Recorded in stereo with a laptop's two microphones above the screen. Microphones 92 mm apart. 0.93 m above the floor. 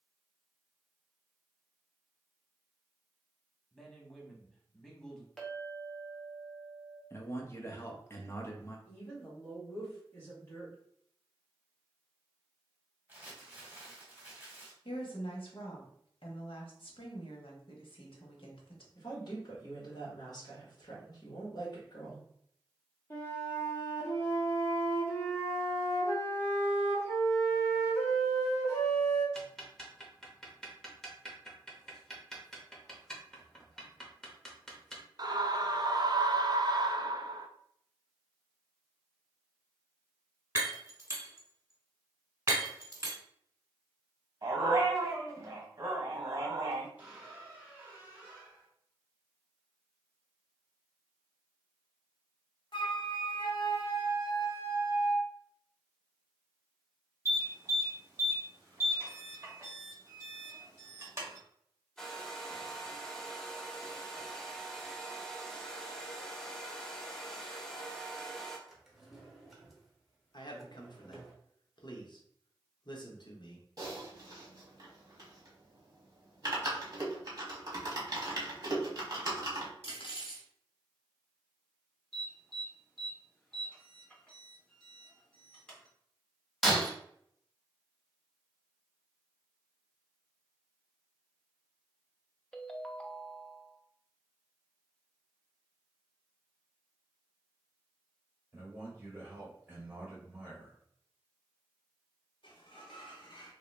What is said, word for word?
Men and women mingled. And I want you to help and not admire. Even the low roof is of dirt. Here is a nice rob, and the last spring we are likely to see till we get to the t- If I do put you into that mask I have threatened, you won't like it, girl. I haven't come for that. Please, listen to me. And I want you to help and not admire.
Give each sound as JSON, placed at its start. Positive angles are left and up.
{"t": 3.7, "sound": "a man speaking", "side_deg": 0, "distance_m": 0.7}
{"t": 5.4, "sound": "a clink", "side_deg": 5, "distance_m": 1.2}
{"t": 7.1, "sound": "a man speaking", "side_deg": 30, "distance_m": 1.0}
{"t": 8.9, "sound": "a woman speaking", "side_deg": 25, "distance_m": 2.0}
{"t": 13.1, "sound": "crumpling", "side_deg": -20, "distance_m": 2.0}
{"t": 14.8, "sound": "a woman speaking", "side_deg": 75, "distance_m": 1.1}
{"t": 18.9, "sound": "a woman speaking", "side_deg": 50, "distance_m": 1.4}
{"t": 23.1, "sound": "a flute", "side_deg": 30, "distance_m": 1.7}
{"t": 29.4, "sound": "ticking", "side_deg": 5, "distance_m": 1.0}
{"t": 35.2, "sound": "a scream", "side_deg": -45, "distance_m": 0.6}
{"t": 40.5, "sound": "breaking glass", "side_deg": -35, "distance_m": 1.0}
{"t": 44.4, "sound": "a dog barking", "side_deg": -40, "distance_m": 1.4}
{"t": 47.0, "sound": "a squeak", "side_deg": -20, "distance_m": 2.0}
{"t": 52.7, "sound": "a flute", "side_deg": 60, "distance_m": 0.6}
{"t": 57.2, "sound": "an alarm", "side_deg": -30, "distance_m": 2.0}
{"t": 62.0, "sound": "a hair dryer", "side_deg": 5, "distance_m": 0.7}
{"t": 68.7, "sound": "a drawer", "side_deg": 0, "distance_m": 1.1}
{"t": 70.3, "sound": "a man speaking", "side_deg": 55, "distance_m": 0.9}
{"t": 73.8, "sound": "typing on a keyboard", "side_deg": -40, "distance_m": 1.4}
{"t": 79.8, "sound": "cutlery clinking", "side_deg": 80, "distance_m": 1.3}
{"t": 82.1, "sound": "an alarm", "side_deg": 10, "distance_m": 1.6}
{"t": 86.6, "sound": "breaking glass", "side_deg": 5, "distance_m": 2.0}
{"t": 92.5, "sound": "a ringtone", "side_deg": 10, "distance_m": 0.5}
{"t": 98.5, "sound": "a man speaking", "side_deg": -20, "distance_m": 2.0}
{"t": 102.4, "sound": "a sliding door", "side_deg": 70, "distance_m": 1.0}